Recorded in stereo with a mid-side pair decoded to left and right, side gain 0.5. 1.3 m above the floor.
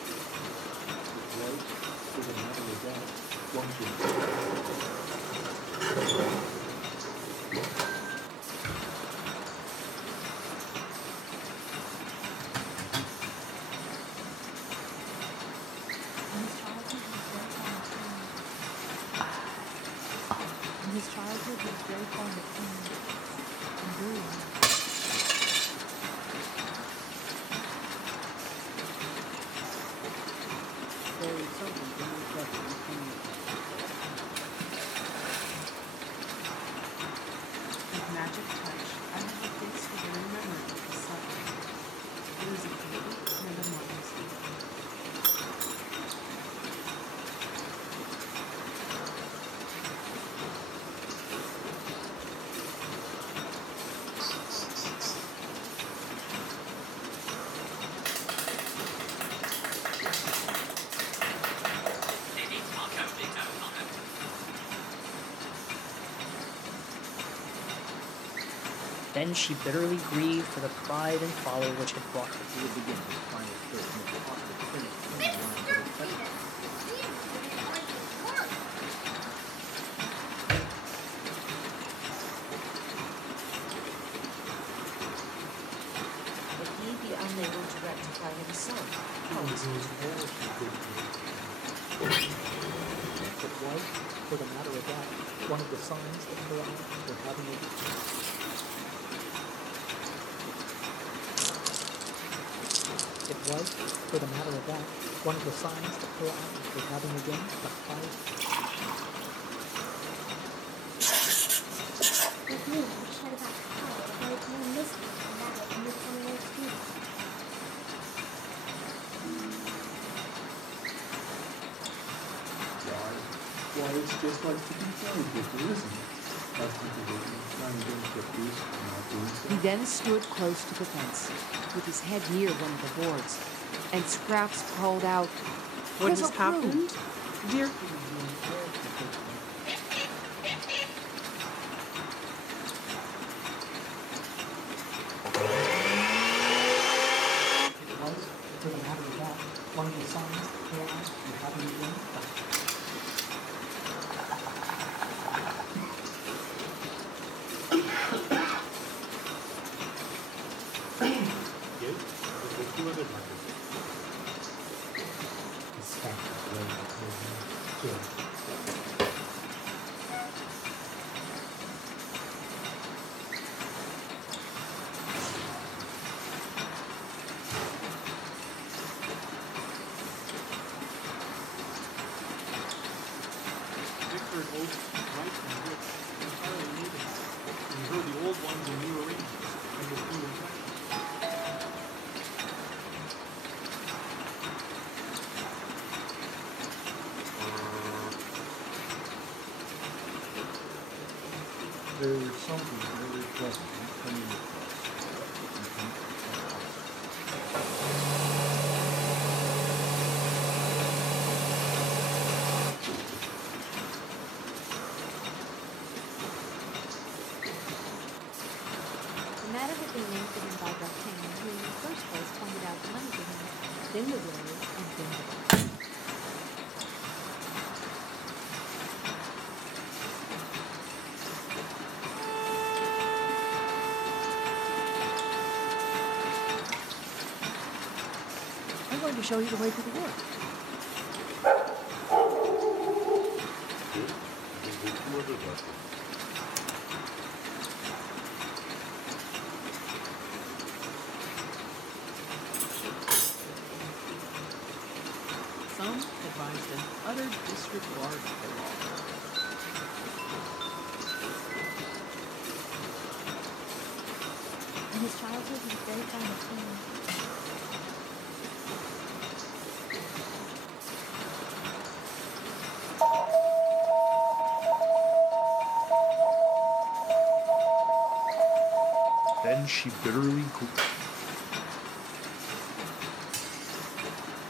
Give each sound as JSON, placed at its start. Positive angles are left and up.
{"t": 1.1, "sound": "a man speaking", "azimuth_deg": -70, "distance_m": 2.0}
{"t": 4.0, "sound": "a sliding door", "azimuth_deg": -35, "distance_m": 1.3}
{"t": 8.6, "sound": "a thud", "azimuth_deg": -55, "distance_m": 3.5}
{"t": 12.4, "sound": "a zipper", "azimuth_deg": -65, "distance_m": 2.5}
{"t": 16.3, "sound": "a woman speaking", "azimuth_deg": -45, "distance_m": 2.0}
{"t": 19.2, "sound": "whispering", "azimuth_deg": -45, "distance_m": 0.6}
{"t": 20.8, "sound": "a woman speaking", "azimuth_deg": -45, "distance_m": 0.7}
{"t": 24.6, "sound": "breaking glass", "azimuth_deg": -40, "distance_m": 1.6}
{"t": 31.2, "sound": "a man speaking", "azimuth_deg": -20, "distance_m": 0.8}
{"t": 34.4, "sound": "a splash", "azimuth_deg": -50, "distance_m": 3.0}
{"t": 37.9, "sound": "a woman speaking", "azimuth_deg": 60, "distance_m": 1.3}
{"t": 43.3, "sound": "breaking glass", "azimuth_deg": -55, "distance_m": 3.5}
{"t": 45.2, "sound": "breaking glass", "azimuth_deg": -70, "distance_m": 2.5}
{"t": 52.2, "sound": "knocking", "azimuth_deg": -35, "distance_m": 1.4}
{"t": 54.2, "sound": "laughter", "azimuth_deg": -50, "distance_m": 2.0}
{"t": 58.0, "sound": "a clap", "azimuth_deg": -60, "distance_m": 3.0}
{"t": 62.4, "sound": "whispering", "azimuth_deg": -55, "distance_m": 1.8}
{"t": 69.2, "sound": "a man speaking", "azimuth_deg": 25, "distance_m": 0.6}
{"t": 72.5, "sound": "a man speaking", "azimuth_deg": -60, "distance_m": 1.0}
{"t": 75.2, "sound": "a shout", "azimuth_deg": -60, "distance_m": 2.0}
{"t": 80.5, "sound": "a thud", "azimuth_deg": -60, "distance_m": 3.5}
{"t": 86.6, "sound": "a woman speaking", "azimuth_deg": -55, "distance_m": 2.5}
{"t": 89.3, "sound": "a man speaking", "azimuth_deg": -50, "distance_m": 1.6}
{"t": 91.9, "sound": "a sliding door", "azimuth_deg": 55, "distance_m": 1.0}
{"t": 93.4, "sound": "a man speaking", "azimuth_deg": -60, "distance_m": 0.9}
{"t": 97.8, "sound": "tearing paper", "azimuth_deg": -65, "distance_m": 2.5}
{"t": 101.4, "sound": "chewing", "azimuth_deg": -20, "distance_m": 0.7}
{"t": 103.3, "sound": "a man speaking", "azimuth_deg": 55, "distance_m": 0.6}
{"t": 108.3, "sound": "a splash", "azimuth_deg": -55, "distance_m": 3.0}
{"t": 111.0, "sound": "writing", "azimuth_deg": -35, "distance_m": 1.1}
{"t": 112.5, "sound": "a woman speaking", "azimuth_deg": -70, "distance_m": 2.0}
{"t": 119.2, "sound": "a ringtone", "azimuth_deg": -25, "distance_m": 1.1}
{"t": 122.8, "sound": "a man speaking", "azimuth_deg": -65, "distance_m": 1.8}
{"t": 129.5, "sound": "a woman speaking", "azimuth_deg": -65, "distance_m": 0.5}
{"t": 136.0, "sound": "a woman speaking", "azimuth_deg": 20, "distance_m": 0.7}
{"t": 137.8, "sound": "a man speaking", "azimuth_deg": -60, "distance_m": 1.5}
{"t": 139.7, "sound": "a squeak", "azimuth_deg": 35, "distance_m": 0.6}
{"t": 145.2, "sound": "a blender", "azimuth_deg": 35, "distance_m": 0.9}
{"t": 147.8, "sound": "a man speaking", "azimuth_deg": -60, "distance_m": 3.5}
{"t": 152.5, "sound": "a camera shutter", "azimuth_deg": -55, "distance_m": 3.5}
{"t": 154.1, "sound": "boiling", "azimuth_deg": -40, "distance_m": 1.8}
{"t": 155.8, "sound": "a cough", "azimuth_deg": -55, "distance_m": 3.0}
{"t": 161.8, "sound": "a man speaking", "azimuth_deg": -55, "distance_m": 1.8}
{"t": 165.8, "sound": "a man speaking", "azimuth_deg": -65, "distance_m": 2.5}
{"t": 168.5, "sound": "a drawer", "azimuth_deg": -20, "distance_m": 1.2}
{"t": 170.1, "sound": "a flute", "azimuth_deg": 65, "distance_m": 0.8}
{"t": 175.1, "sound": "an explosion", "azimuth_deg": -15, "distance_m": 0.8}
{"t": 177.5, "sound": "a gunshot", "azimuth_deg": -55, "distance_m": 3.5}
{"t": 184.1, "sound": "a man speaking", "azimuth_deg": -50, "distance_m": 1.5}
{"t": 190.9, "sound": "a doorbell", "azimuth_deg": -55, "distance_m": 1.0}
{"t": 197.4, "sound": "typing on a keyboard", "azimuth_deg": -25, "distance_m": 1.2}
{"t": 202.0, "sound": "a man speaking", "azimuth_deg": -40, "distance_m": 1.8}
{"t": 207.3, "sound": "a hair dryer", "azimuth_deg": -60, "distance_m": 3.0}
{"t": 212.8, "sound": "an explosion", "azimuth_deg": -55, "distance_m": 1.6}
{"t": 219.4, "sound": "a woman speaking", "azimuth_deg": -25, "distance_m": 1.1}
{"t": 225.5, "sound": "a door slam", "azimuth_deg": -45, "distance_m": 0.7}
{"t": 232.1, "sound": "a violin", "azimuth_deg": -70, "distance_m": 1.9}
{"t": 236.7, "sound": "dripping", "azimuth_deg": -60, "distance_m": 3.0}
{"t": 238.9, "sound": "a man speaking", "azimuth_deg": -20, "distance_m": 0.5}
{"t": 241.4, "sound": "a dog barking", "azimuth_deg": -50, "distance_m": 2.5}
{"t": 243.9, "sound": "a man speaking", "azimuth_deg": 70, "distance_m": 1.1}
{"t": 246.6, "sound": "a finger snap", "azimuth_deg": -50, "distance_m": 1.0}
{"t": 252.5, "sound": "cutlery clinking", "azimuth_deg": -40, "distance_m": 2.5}
{"t": 255.7, "sound": "a woman speaking", "azimuth_deg": -35, "distance_m": 0.6}
{"t": 258.9, "sound": "a chime", "azimuth_deg": -25, "distance_m": 1.1}
{"t": 264.9, "sound": "a woman speaking", "azimuth_deg": 65, "distance_m": 0.6}
{"t": 267.1, "sound": "a snare drum", "azimuth_deg": 60, "distance_m": 1.2}
{"t": 273.0, "sound": "an alarm", "azimuth_deg": -15, "distance_m": 1.2}
{"t": 279.4, "sound": "a man speaking", "azimuth_deg": 45, "distance_m": 0.6}
{"t": 280.8, "sound": "a clap", "azimuth_deg": -65, "distance_m": 3.0}
{"t": 283.3, "sound": "dishes clattering", "azimuth_deg": -50, "distance_m": 2.5}